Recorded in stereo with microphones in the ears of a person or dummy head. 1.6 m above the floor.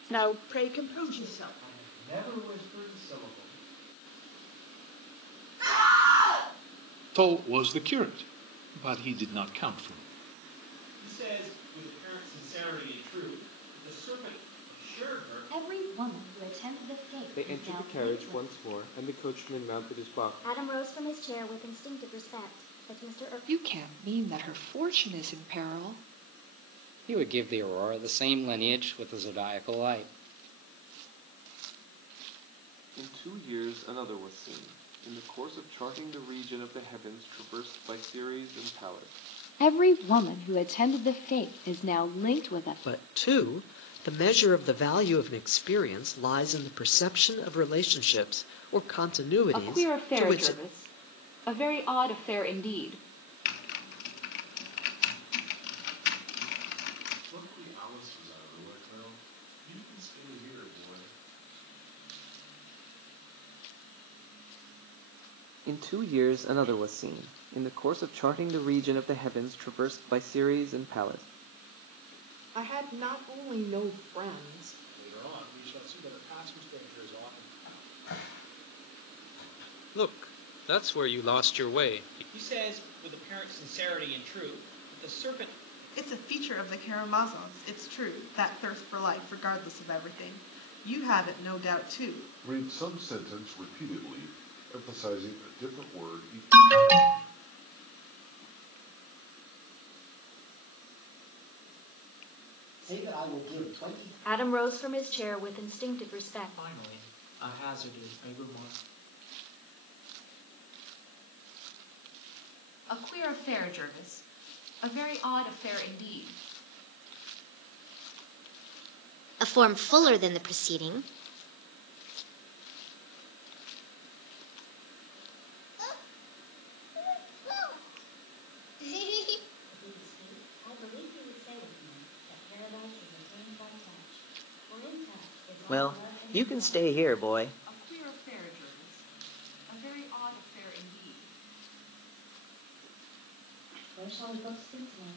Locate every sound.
0.1 s a woman speaking: 5° left (ahead or behind), 0.5 m; by 1.5 s 85° left, 2 m
1.6 s a man speaking: 45° right (ahead or behind), 8 m
5.6 s a scream: 30° right (ahead or behind), 4 m
7.2 s a man speaking: 30° right (ahead or behind), 1.1 m
11.0 s a man speaking: 65° right (ahead or behind), 8 m
15.5 s a woman speaking: 30° right (ahead or behind), 7 m
17.4 s a man speaking: 35° left (ahead or behind), 0.9 m
20.4 s a woman speaking: 15° left (ahead or behind), 1.7 m
23.5 s a woman speaking: 40° right (ahead or behind), 1.1 m
27.1 s a man speaking: 35° right (ahead or behind), 0.8 m
33.0 s a man speaking: 35° right (ahead or behind), 1.0 m
39.6 s a woman speaking: 45° left (ahead or behind), 0.8 m
42.9 s a man speaking: 70° left (ahead or behind), 0.7 m
49.5 s a woman speaking: 15° left (ahead or behind), 1.1 m
53.5 s typing on a keyboard: 50° left (ahead or behind), 0.6 m
57.3 s a man speaking: 50° right (ahead or behind), 8.5 m
58.9 s a man speaking: 65° right (ahead or behind), 8.5 m
65.7 s a man speaking: 70° right (ahead or behind), 0.5 m
72.5 s a woman speaking: 40° right (ahead or behind), 1.4 m
75.0 s a man speaking: 55° right (ahead or behind), 6.5 m
77.7 s a cupboard door: 55° left (ahead or behind), 4 m
80.0 s a man speaking: 65° left (ahead or behind), 0.6 m
82.3 s a man speaking: 35° right (ahead or behind), 6.5 m
86.0 s a woman speaking: 80° left, 1.7 m
92.4 s a man speaking: centre (ahead or behind), 2 m
96.5 s an alarm: 5° right (ahead or behind), 5.5 m
102.8 s a man speaking: 30° right (ahead or behind), 9 m
104.2 s a woman speaking: centre (ahead or behind), 1.9 m
106.6 s a woman speaking: 70° left (ahead or behind), 5 m
112.9 s a woman speaking: 65° left (ahead or behind), 2.5 m
119.4 s a woman speaking: 55° right (ahead or behind), 0.5 m
125.8 s a child speaking: 70° left (ahead or behind), 2 m
129.7 s a woman speaking: 25° left (ahead or behind), 6.5 m
135.7 s a man speaking: 5° left (ahead or behind), 0.6 m
137.7 s a woman speaking: 45° left (ahead or behind), 3 m
144.0 s a woman speaking: 40° right (ahead or behind), 9.5 m